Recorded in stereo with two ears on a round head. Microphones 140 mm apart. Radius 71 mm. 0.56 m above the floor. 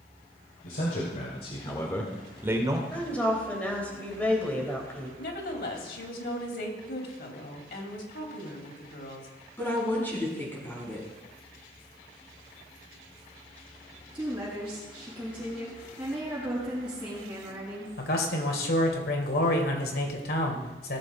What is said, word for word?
The centre of humanity, however, lay not... And often asked me vaguely about Pete. Nevertheless, she was known as a good fellow and was popular with the girls. But I want you to think about it. Two letters, she continued, and they are both in the same handwriting. Augustine was sure to bring glory on his native town, said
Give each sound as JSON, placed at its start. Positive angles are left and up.
{"t": 0.6, "sound": "a man speaking", "side_deg": 60, "distance_m": 2.5}
{"t": 2.9, "sound": "a woman speaking", "side_deg": 10, "distance_m": 3.0}
{"t": 5.2, "sound": "a woman speaking", "side_deg": 65, "distance_m": 3.0}
{"t": 9.6, "sound": "a woman speaking", "side_deg": 15, "distance_m": 4.5}
{"t": 14.1, "sound": "a woman speaking", "side_deg": -15, "distance_m": 5.5}
{"t": 18.0, "sound": "a man speaking", "side_deg": 70, "distance_m": 2.5}